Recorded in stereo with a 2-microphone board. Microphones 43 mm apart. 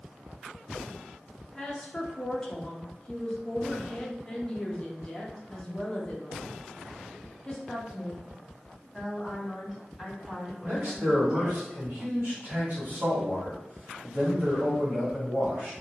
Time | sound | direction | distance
1.6 | a woman speaking | 20° left (ahead or behind) | 0.7 m
7.7 | a woman speaking | 10° right (ahead or behind) | 1.9 m
10.6 | a man speaking | 55° right (ahead or behind) | 1.2 m